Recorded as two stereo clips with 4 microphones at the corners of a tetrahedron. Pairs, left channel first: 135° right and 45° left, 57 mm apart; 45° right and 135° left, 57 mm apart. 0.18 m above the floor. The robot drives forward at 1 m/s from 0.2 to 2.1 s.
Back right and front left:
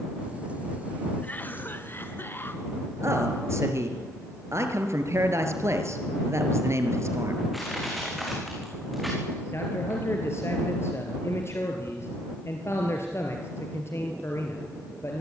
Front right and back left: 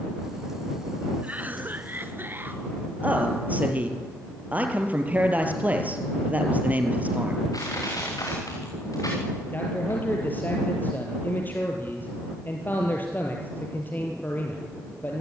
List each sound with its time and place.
1.2 s a cough: 175° right, 1.3 m; by 2.6 s straight behind, 1.9 m
3.0 s a man speaking: 75° left, 3.5 m
7.5 s crushing: 45° right, 8 m
9.5 s a man speaking: 100° right, 3.5 m